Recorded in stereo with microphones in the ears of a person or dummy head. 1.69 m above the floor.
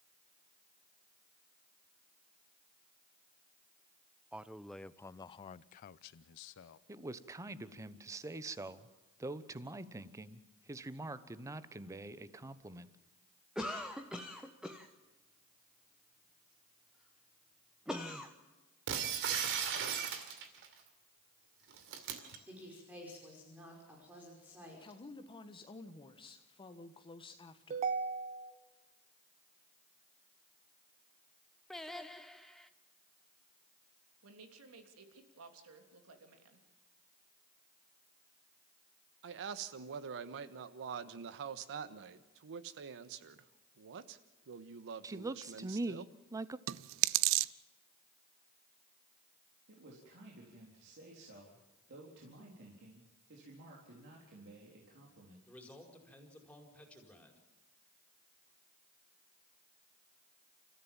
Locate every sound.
4.3 s a man speaking: 10° right (ahead or behind), 0.8 m; by 6.8 s 65° left (ahead or behind), 0.9 m
6.9 s a man speaking: 20° right (ahead or behind), 1.1 m
13.6 s a cough: 5° right (ahead or behind), 1.2 m
18.9 s breaking glass: 60° right (ahead or behind), 2.5 m
22.5 s a woman speaking: 10° right (ahead or behind), 5.5 m
24.8 s a woman speaking: 30° left (ahead or behind), 1.5 m
27.7 s a ringtone: 40° right (ahead or behind), 1.0 m
31.7 s singing: centre (ahead or behind), 1.0 m
34.2 s a woman speaking: 85° right, 3 m
39.2 s a man speaking: 65° right (ahead or behind), 1.3 m
45.0 s a woman speaking: 15° right (ahead or behind), 0.6 m
46.7 s chewing: 75° right (ahead or behind), 0.6 m
49.7 s a man speaking: 65° right (ahead or behind), 4 m
55.5 s a man speaking: 5° left (ahead or behind), 5 m